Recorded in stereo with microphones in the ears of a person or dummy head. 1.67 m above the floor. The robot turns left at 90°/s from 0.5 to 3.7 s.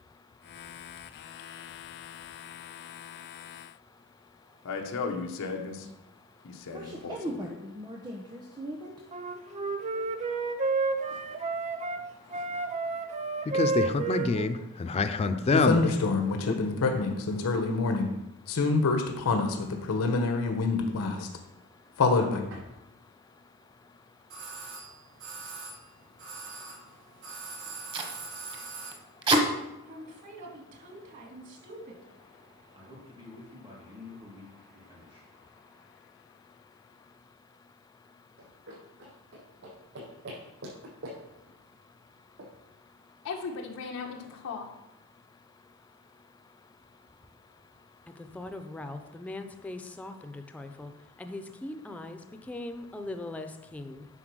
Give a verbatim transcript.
I tell you, Sadness, he said impulsively. Anybody be more dangerous to me than Tom? Because they hunt my game, and I hunt them. The thunderstorm, which had been threatening since early morning, soon burst upon us with a preliminary wind blast, followed by... At the thought of Ralph, the man's face softened a trifle, and his keen eyes became a little less keen.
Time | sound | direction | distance
4.7 | a man speaking | 75° left (ahead or behind) | 1.4 m
6.7 | a woman speaking | 25° right (ahead or behind) | 0.9 m
9.1 | a flute | 35° right (ahead or behind) | 0.6 m
13.4 | a man speaking | 25° left (ahead or behind) | 0.6 m
15.5 | a man speaking | 80° left | 1.3 m
22.5 | a drawer | 80° right | 5 m
24.3 | a doorbell | 70° right (ahead or behind) | 2.5 m
27.9 | tape being pulled | 25° right (ahead or behind) | 1.3 m
29.8 | a woman speaking | 45° right (ahead or behind) | 2.5 m
32.7 | a man speaking | 20° right (ahead or behind) | 3 m
38.4 | running footsteps | 55° right (ahead or behind) | 6 m
43.2 | a woman speaking | 70° left (ahead or behind) | 1.5 m
48.1 | a woman speaking | 5° left (ahead or behind) | 0.7 m